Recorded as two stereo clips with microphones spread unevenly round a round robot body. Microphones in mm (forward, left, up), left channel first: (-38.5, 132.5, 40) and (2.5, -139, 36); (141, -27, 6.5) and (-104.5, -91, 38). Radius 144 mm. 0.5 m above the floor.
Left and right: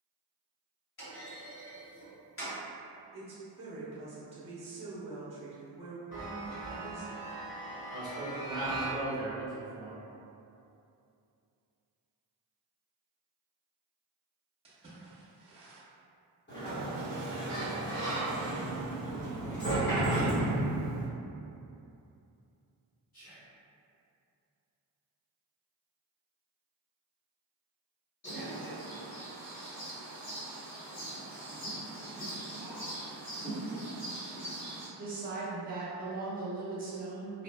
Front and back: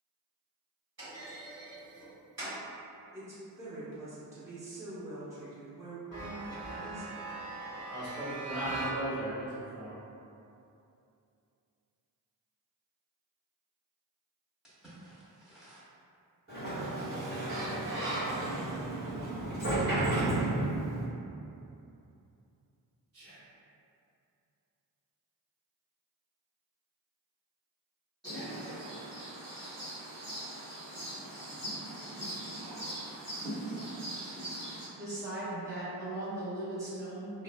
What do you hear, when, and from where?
1.0 s a clunk: 140° left, 2.0 m
3.1 s a woman speaking: 85° right, 0.7 m
6.1 s a chime: 120° left, 1.8 m
7.9 s a man speaking: 20° right, 1.0 m
14.7 s a splash: 60° right, 0.7 m
16.5 s a sliding door: 140° left, 1.4 m
23.1 s whispering: 150° left, 1.8 m
28.2 s a bird: 95° left, 1.6 m
35.0 s a woman speaking: 85° right, 1.1 m